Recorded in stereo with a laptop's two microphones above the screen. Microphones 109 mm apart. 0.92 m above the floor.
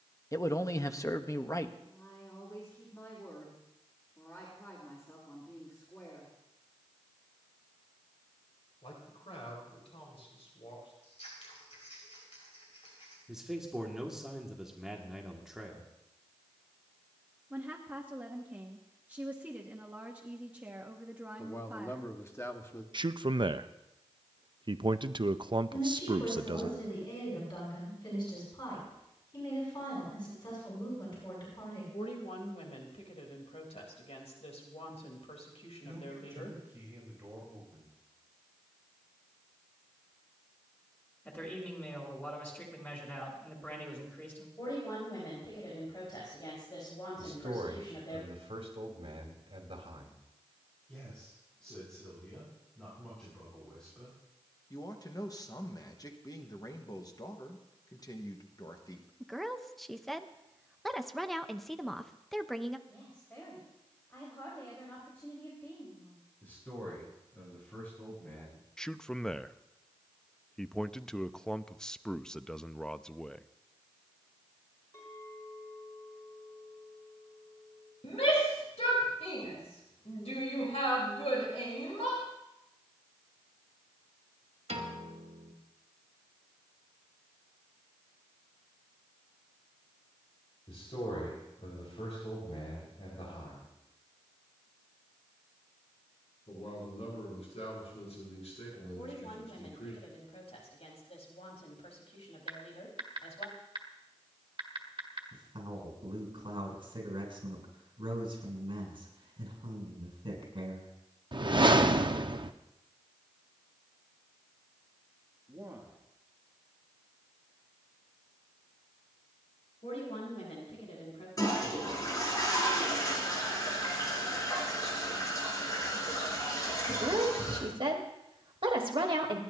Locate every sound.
0.3 s a man speaking: 30° left (ahead or behind), 0.9 m
1.9 s a woman speaking: 30° left (ahead or behind), 3 m
8.8 s a man speaking: 70° left (ahead or behind), 5 m
11.0 s scissors: 85° left, 4.5 m
13.3 s a man speaking: 5° right (ahead or behind), 2 m
17.5 s a woman speaking: 15° right (ahead or behind), 0.9 m
21.4 s a man speaking: 25° left (ahead or behind), 1.6 m
22.9 s a man speaking: 50° right (ahead or behind), 0.5 m
25.7 s a woman speaking: 45° left (ahead or behind), 8.5 m
31.9 s a woman speaking: 75° left (ahead or behind), 3.5 m
35.8 s a man speaking: 25° right (ahead or behind), 4 m
41.2 s a man speaking: 20° left (ahead or behind), 3 m
44.6 s a woman speaking: 40° left (ahead or behind), 5 m
47.2 s a man speaking: 65° right (ahead or behind), 3 m
50.9 s a man speaking: 5° left (ahead or behind), 6.5 m
54.7 s a man speaking: 35° left (ahead or behind), 1.2 m
59.2 s a woman speaking: centre (ahead or behind), 0.8 m
62.9 s a woman speaking: 20° left (ahead or behind), 4.5 m
66.4 s a man speaking: 10° left (ahead or behind), 10 m
68.8 s a man speaking: 5° left (ahead or behind), 0.6 m
74.9 s a clink: 40° left (ahead or behind), 7 m
78.0 s a shout: 70° left (ahead or behind), 4 m
84.7 s a piano: 75° right (ahead or behind), 1.7 m
90.7 s a man speaking: 70° left (ahead or behind), 5 m
96.5 s a man speaking: 80° left, 7 m
99.0 s a woman speaking: 75° left (ahead or behind), 4.5 m
102.5 s typing on a keyboard: 55° right (ahead or behind), 1.4 m
105.3 s a man speaking: 50° right (ahead or behind), 7 m
111.3 s a whoosh: 45° right (ahead or behind), 0.5 m
115.5 s a man speaking: 25° right (ahead or behind), 2 m
119.8 s a woman speaking: 85° left, 7 m
121.4 s a toilet flushing: 35° left (ahead or behind), 6.5 m
126.9 s a woman speaking: 55° right (ahead or behind), 1.5 m